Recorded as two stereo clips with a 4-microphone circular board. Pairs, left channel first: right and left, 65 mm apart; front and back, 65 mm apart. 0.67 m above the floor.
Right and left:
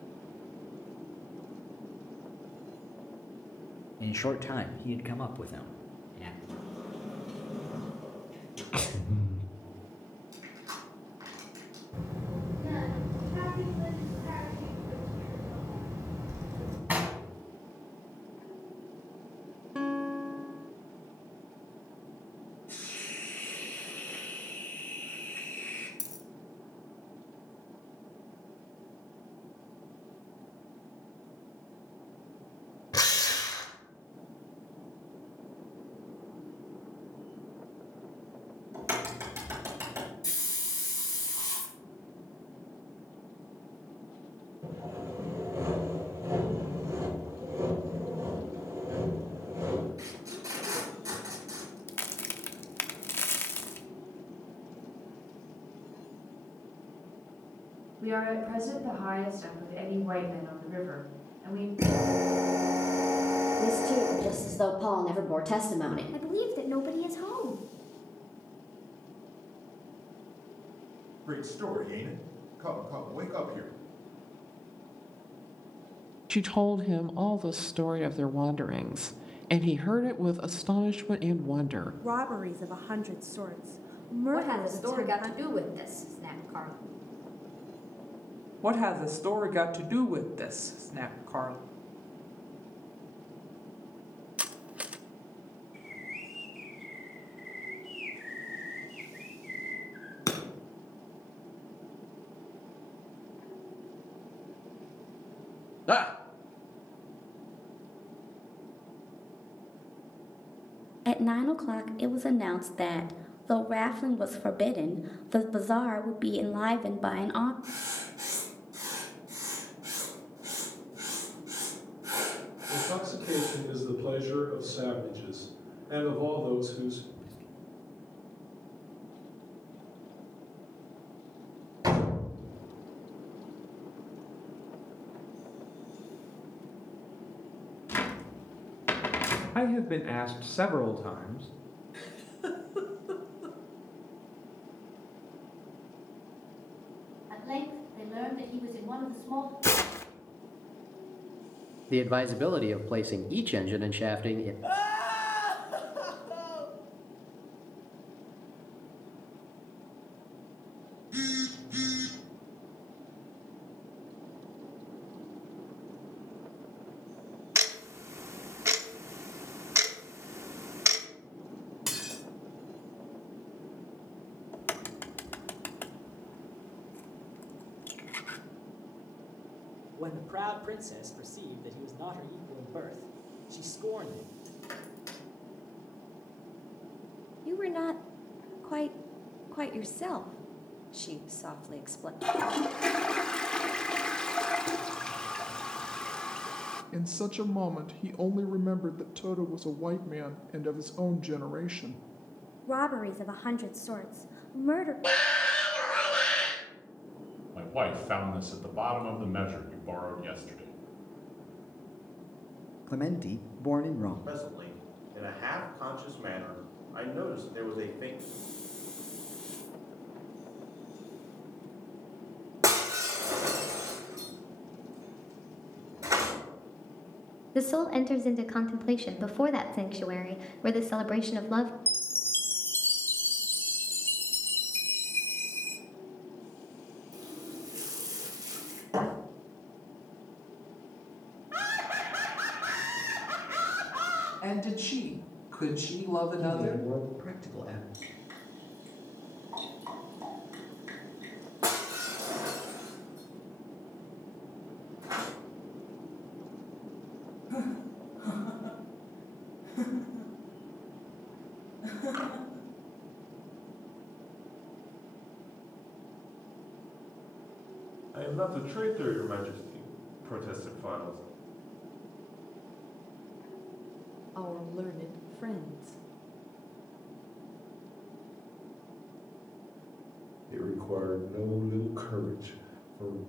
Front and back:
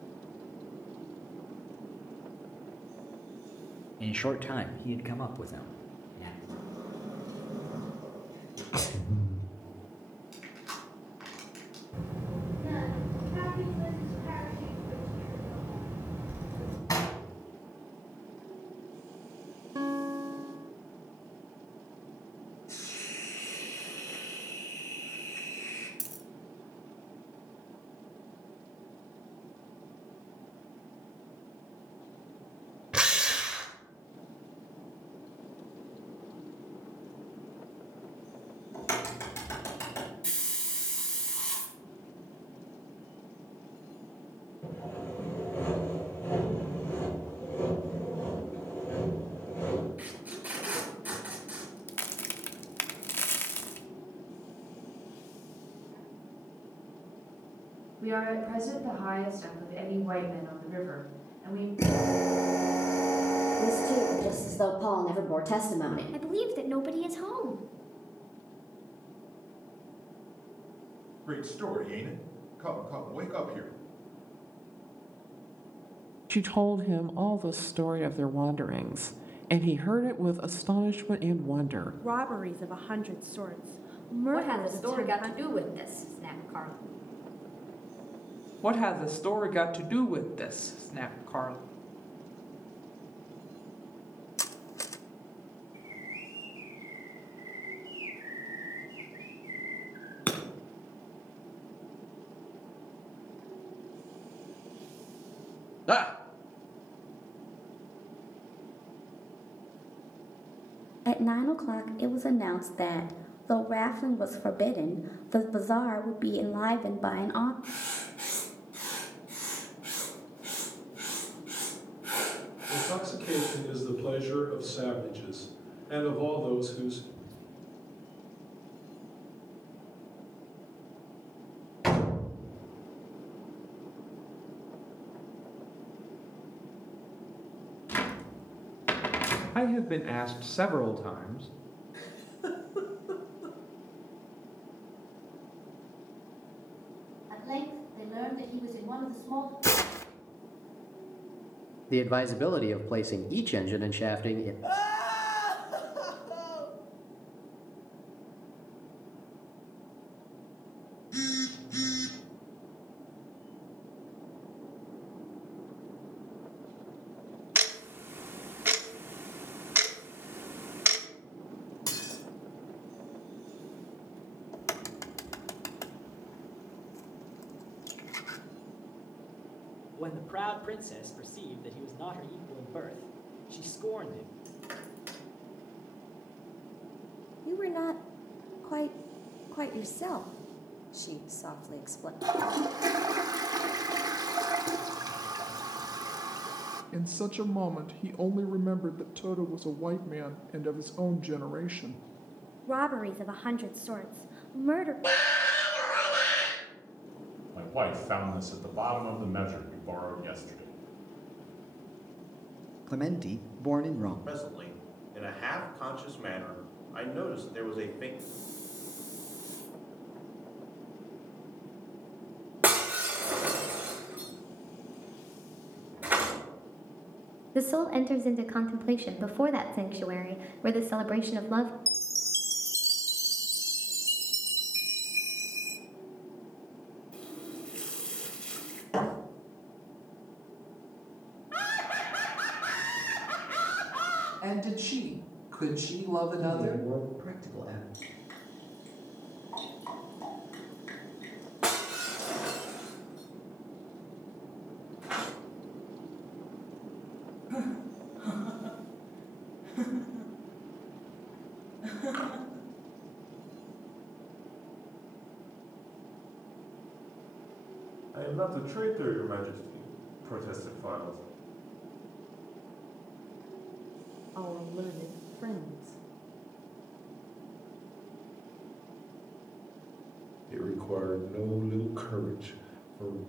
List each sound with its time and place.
4.0 s a man speaking: 80° right, 0.9 m; by 6.3 s 15° right, 1.7 m
6.4 s a sliding door: 175° left, 3 m
8.7 s breathing: 20° right, 1.4 m
10.3 s crushing: 95° left, 7.5 m
11.9 s a child speaking: 130° left, 2 m
16.9 s knocking: 30° left, 3.5 m
19.8 s a guitar: 165° left, 0.7 m
22.7 s a hiss: 35° right, 4 m
26.0 s a dropped coin: 90° left, 1.6 m
32.9 s a drill: 105° right, 1.8 m
38.7 s a crack: 45° left, 5.5 m
40.2 s a hiss: 70° right, 3 m
44.6 s sawing: 60° left, 7.5 m
50.0 s tape being pulled: 115° left, 8 m
51.9 s a crack: 45° right, 1.0 m
58.0 s a woman speaking: 130° left, 5.5 m
61.8 s a drill: 50° left, 7 m
63.6 s a woman speaking: 15° right, 1.3 m
66.1 s a woman speaking: 90° right, 1.7 m
71.3 s a man speaking: 110° left, 3.5 m
76.3 s a woman speaking: 160° left, 0.6 m
82.0 s a woman speaking: 120° left, 0.8 m
84.3 s a woman speaking: 125° left, 1.9 m
88.6 s a woman speaking: 60° left, 1.3 m
94.4 s cutlery clinking: 25° left, 0.5 m
95.7 s a bird: 175° left, 3.5 m
100.3 s breaking glass: 60° right, 1.9 m
105.9 s a shout: 50° right, 0.5 m
111.0 s a woman speaking: 5° right, 1.1 m
117.6 s writing: 65° left, 8 m
122.7 s a man speaking: 85° left, 8 m
127.1 s whispering: straight behind, 3 m
131.8 s a door slam: 90° left, 8 m
137.9 s a cupboard door: 45° right, 1.4 m
139.6 s a man speaking: 55° right, 0.8 m
141.9 s a giggle: 5° right, 2 m
147.3 s a woman speaking: 150° left, 5 m
149.6 s tearing paper: 40° right, 0.6 m
151.9 s a man speaking: 35° left, 0.9 m
154.6 s crying: 35° right, 1.5 m
161.1 s a phone buzzing: 40° left, 2.5 m
167.6 s ticking: 130° left, 1.0 m
171.9 s dishes clattering: 5° left, 1.7 m
174.5 s a crack: 30° right, 0.6 m
180.0 s a man speaking: 70° left, 1.4 m
184.4 s crushing: 125° right, 3.5 m
187.4 s a woman speaking: 15° right, 0.9 m
192.2 s a toilet flushing: 170° right, 0.7 m
196.9 s a woman speaking: 145° left, 0.5 m
202.7 s a woman speaking: 115° right, 1.0 m
205.0 s a shout: 30° right, 1.3 m
207.6 s a man speaking: 155° left, 3 m
212.9 s a man speaking: 100° right, 0.8 m
214.3 s a man speaking: 90° left, 3.5 m
218.2 s a hiss: 15° right, 3.5 m
222.6 s breaking glass: 115° left, 7.5 m
227.6 s a woman speaking: 160° right, 1.1 m
231.9 s a chime: 145° right, 0.8 m
237.1 s a running tap: 75° left, 2 m
238.9 s a thud: 80° left, 6.5 m
241.5 s laughter: 50° left, 1.5 m
244.4 s a woman speaking: 135° right, 4.5 m
246.4 s a man speaking: straight behind, 3 m
247.9 s dripping: 50° left, 6.5 m
251.6 s breaking glass: 105° left, 6.5 m
257.5 s laughter: 105° right, 4 m
262.1 s a splash: 120° left, 7 m
268.1 s a man speaking: 155° left, 3.5 m
274.4 s a woman speaking: 175° left, 0.9 m
280.5 s a man speaking: 100° left, 3.5 m